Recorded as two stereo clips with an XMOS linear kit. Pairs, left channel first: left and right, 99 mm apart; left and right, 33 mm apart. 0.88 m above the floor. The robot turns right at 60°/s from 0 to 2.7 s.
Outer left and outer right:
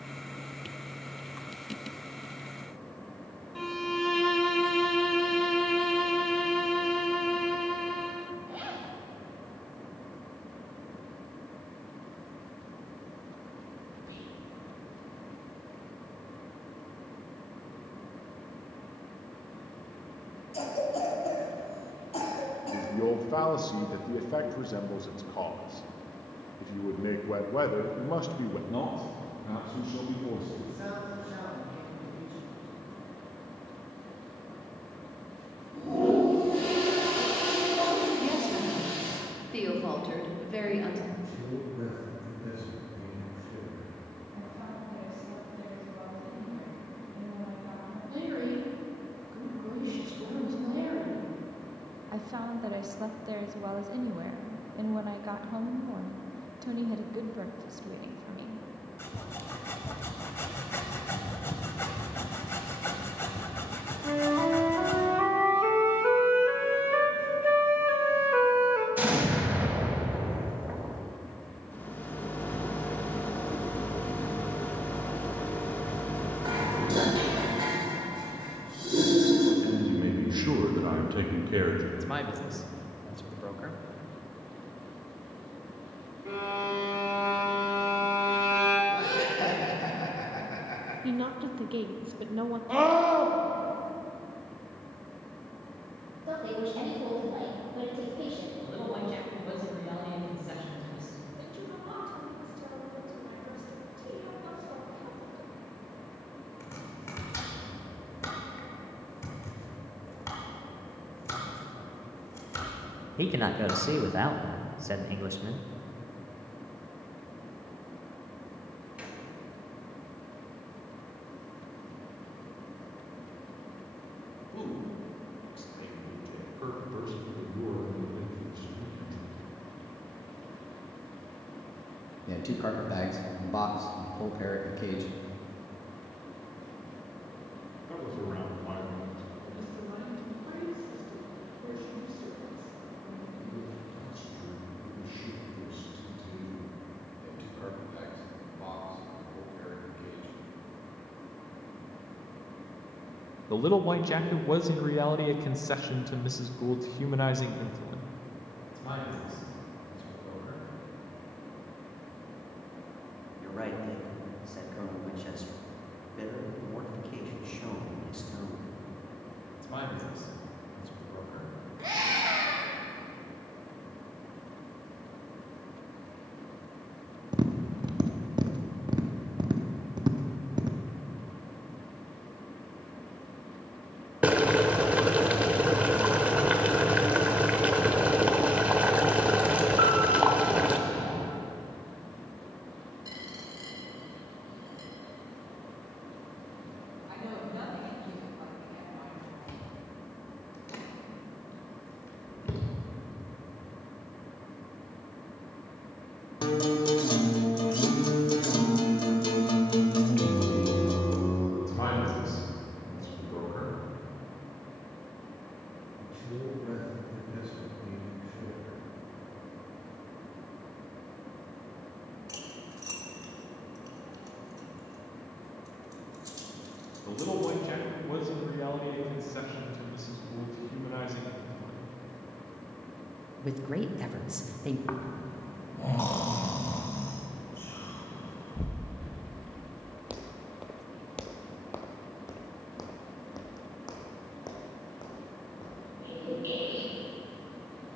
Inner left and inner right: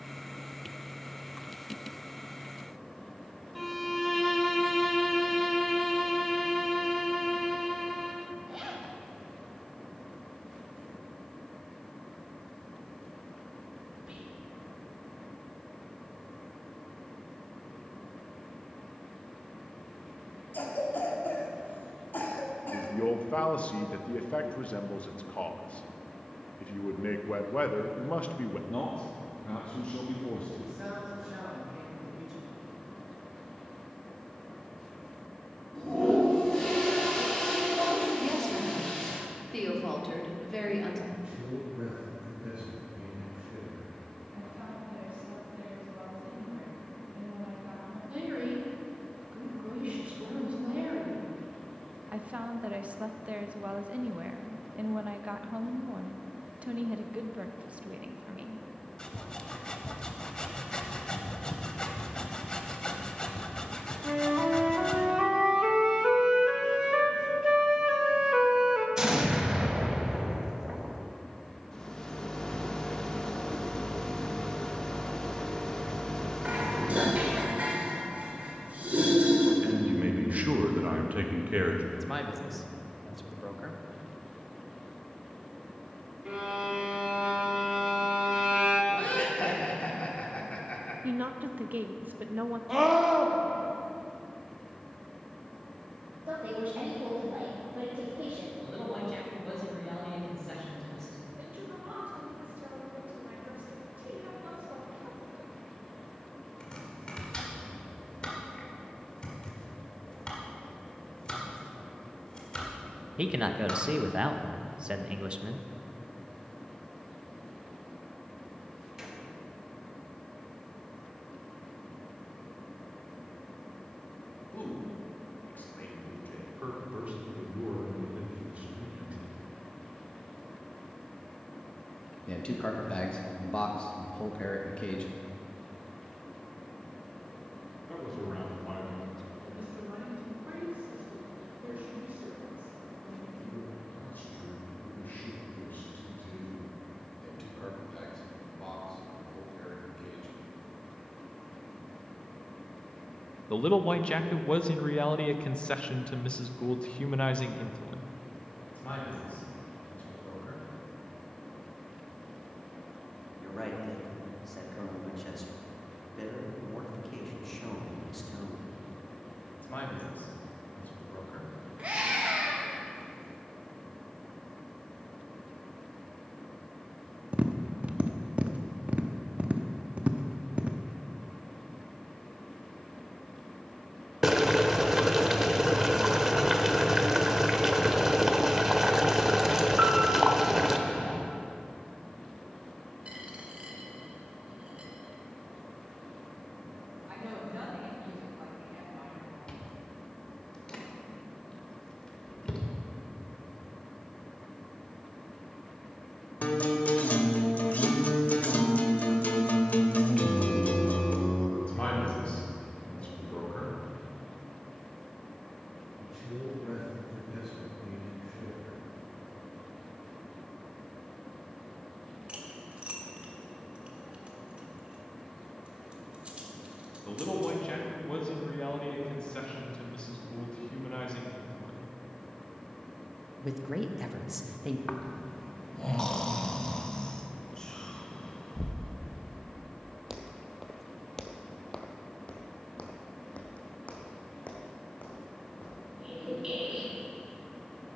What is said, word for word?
The old fallacy that the effect resembles its cause. If you would make wet weather, it must be wet. Not, perhaps we shall be forced to. Sounds the shower came from the region. Yes, ma'am. Theo faltered, very un- Short breath of the desert made him shiver. I thought that I slept there as well as anywhere. And when I found Larry! Good gracious, where is Larry? I found that I slept there as well as anywhere, and when I got home in the morning, Tony had a good breakfast waiting for me. And you may be sure that I am taking care to... It's my business. Answer the broker. He knocked at the gates, but no one... Oh! Something which any fool can like, but it takes patience. A little Whitechapel was in reality a concession to Missus Morgan. Do not want to leave this sterile room to my nurse. Do not want to help. He cannot go to sea without one, said the Englishman. Ooh, exclaimed the perfect person to lure them within your supervision. They have two carpet bags, a box, a full parrot, and a cage. That was around five minutes ago. It is the ninety-three system. There should be servants. That's true. The ship was sixty-two. They have two carpet bags, a box, a full parrot, and a cage. The little white jacket was in reality a concession to Missus Gould's humanizing influence. It's my business. Answer the broker. You're right, Dick, said Colonel Winchester. Bitter mortification shone in his tone. It's my business. Answer the broker. The little white jacket was in reality a concession to Missus Gould's humanizing influence. With great efforts, they...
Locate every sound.
3.5 s a violin: centre (ahead or behind), 0.6 m
8.5 s a zipper: 15° right (ahead or behind), 1.5 m
14.1 s whispering: 35° right (ahead or behind), 2 m
20.5 s a cough: 75° left (ahead or behind), 1.7 m
22.7 s a man speaking: 45° left (ahead or behind), 0.7 m
28.7 s a man speaking: 40° left (ahead or behind), 0.9 m
30.6 s a man speaking: 15° right (ahead or behind), 4.5 m
35.8 s a toilet flushing: 15° left (ahead or behind), 4 m
38.2 s a woman speaking: 10° left (ahead or behind), 1.8 m
41.1 s a man speaking: 35° right (ahead or behind), 4.5 m
44.3 s a woman speaking: 45° right (ahead or behind), 5 m
48.1 s a woman speaking: 40° right (ahead or behind), 2.5 m
52.1 s a woman speaking: 40° right (ahead or behind), 0.6 m
59.0 s sawing: 25° left (ahead or behind), 1.0 m
64.0 s a flute: 20° right (ahead or behind), 0.9 m
69.0 s an explosion: 15° right (ahead or behind), 1.1 m
71.7 s a rattle: 20° left (ahead or behind), 0.7 m
76.5 s dishes clattering: 55° right (ahead or behind), 1.8 m
79.6 s a man speaking: 50° right (ahead or behind), 1.0 m
81.9 s a man speaking: 5° left (ahead or behind), 1.1 m
86.2 s a violin: 35° right (ahead or behind), 2.5 m
88.9 s laughter: 45° left (ahead or behind), 2 m
91.0 s a woman speaking: 60° right (ahead or behind), 0.7 m
92.7 s a scream: 10° right (ahead or behind), 1.7 m
96.3 s a woman speaking: 65° right (ahead or behind), 1.8 m
98.6 s a man speaking: 10° left (ahead or behind), 4.5 m
101.4 s a woman speaking: 55° right (ahead or behind), 3 m
106.6 s chopping: 30° left (ahead or behind), 1.8 m
113.2 s a man speaking: 30° right (ahead or behind), 0.6 m
119.0 s a gunshot: 15° right (ahead or behind), 1.2 m
124.5 s a man speaking: 65° left (ahead or behind), 1.9 m
126.6 s a man speaking: 50° right (ahead or behind), 2 m
132.3 s a man speaking: 35° left (ahead or behind), 0.9 m
137.9 s a man speaking: 10° left (ahead or behind), 2.5 m
139.4 s a woman speaking: 60° right (ahead or behind), 3 m
143.4 s a man speaking: 75° left (ahead or behind), 4.5 m
147.2 s a man speaking: 15° left (ahead or behind), 2.5 m
153.5 s a man speaking: 35° left (ahead or behind), 0.5 m
158.7 s a man speaking: 55° left (ahead or behind), 3 m
163.4 s a man speaking: 10° left (ahead or behind), 1.8 m
169.6 s a man speaking: 60° left (ahead or behind), 1.5 m
171.8 s a scream: 40° right (ahead or behind), 1.1 m
177.3 s tapping: 45° right (ahead or behind), 0.6 m
184.2 s boiling: 15° right (ahead or behind), 0.7 m
189.8 s a piano: 55° right (ahead or behind), 2.5 m
193.1 s a dropped coin: 40° right (ahead or behind), 1.6 m
197.1 s a woman speaking: 55° right (ahead or behind), 3 m
199.5 s chewing: 25° left (ahead or behind), 1.6 m
206.4 s a guitar: 50° left (ahead or behind), 0.9 m
210.2 s singing: 25° left (ahead or behind), 1.3 m
211.6 s a man speaking: 35° left (ahead or behind), 3 m
216.0 s a man speaking: 10° right (ahead or behind), 5 m
222.3 s cutlery clinking: 40° right (ahead or behind), 1.3 m
227.1 s a man speaking: 35° left (ahead or behind), 1.7 m
233.4 s a man speaking: 5° right (ahead or behind), 1.0 m
234.9 s snoring: 25° left (ahead or behind), 0.7 m
240.1 s footsteps: 15° right (ahead or behind), 1.0 m; by 245.8 s 45° left (ahead or behind), 2.5 m
246.0 s a squeak: 25° right (ahead or behind), 3 m